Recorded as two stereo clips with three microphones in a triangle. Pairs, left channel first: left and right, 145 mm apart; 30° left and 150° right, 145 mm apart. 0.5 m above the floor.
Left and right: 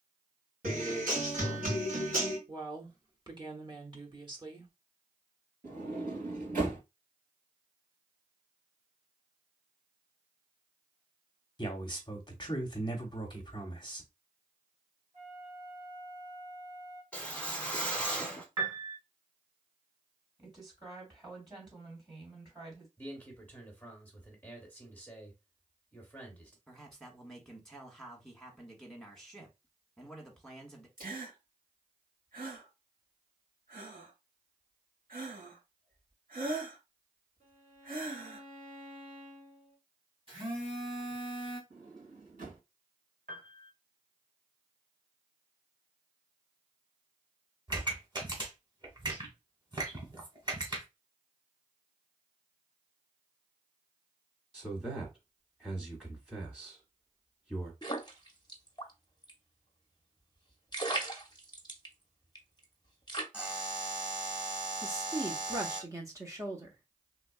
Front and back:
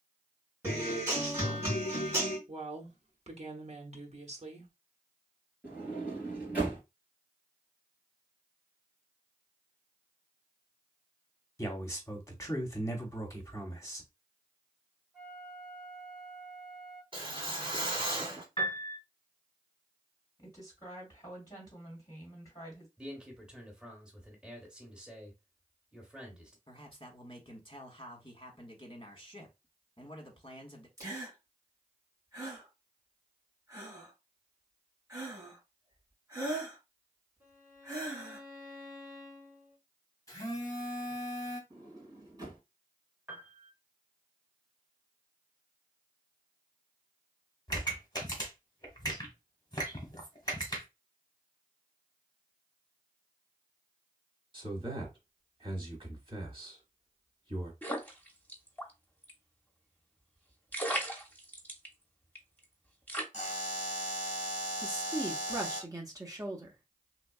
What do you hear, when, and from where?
0.6 s a guitar: 80° right, 2.5 m
2.5 s a woman speaking: 135° right, 1.0 m
5.6 s a sliding door: 70° right, 2.5 m
11.6 s a man speaking: 80° left, 0.8 m
15.1 s a flute: 65° right, 3 m
17.1 s a whoosh: 170° left, 1.0 m
18.6 s a piano: 20° right, 1.8 m
20.4 s a woman speaking: 35° right, 2.5 m
23.0 s a man speaking: 140° left, 1.2 m
26.7 s a man speaking: 5° left, 1.1 m
31.0 s a gasp: 80° right, 2.5 m
37.4 s a violin: 75° right, 3 m
40.3 s a phone buzzing: 40° right, 2 m
41.7 s a sliding door: 85° right, 2.5 m
43.3 s a piano: 75° right, 0.7 m
47.7 s a pop: 35° right, 1.3 m
54.5 s a man speaking: 165° right, 1.4 m
57.8 s a splash: 95° left, 0.8 m
63.3 s a buzzer: 5° right, 1.1 m
64.8 s a woman speaking: 125° right, 0.8 m